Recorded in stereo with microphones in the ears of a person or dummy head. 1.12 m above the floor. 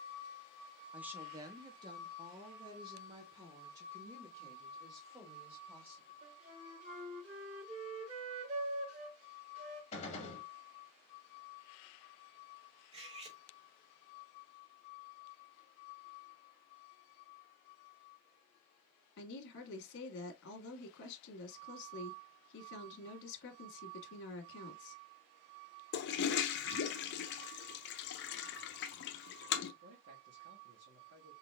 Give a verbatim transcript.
I shall then have done all that is in my power to communicate it as fully as possible. I need hardly say that, although he questioned us closely, he found no discrepancy between our accounts. What effect does confidence on the private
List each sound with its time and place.
0.9 s a woman speaking: 5° right (ahead or behind), 0.6 m; by 6.1 s 20° right (ahead or behind), 3 m
6.2 s a flute: 40° right (ahead or behind), 2.5 m
9.9 s a gunshot: 35° left (ahead or behind), 1.6 m
12.9 s cutlery clinking: 30° right (ahead or behind), 0.9 m
19.2 s a woman speaking: 65° left (ahead or behind), 1.6 m
25.9 s a toilet flushing: 55° left (ahead or behind), 0.6 m
29.8 s a man speaking: 80° right, 1.5 m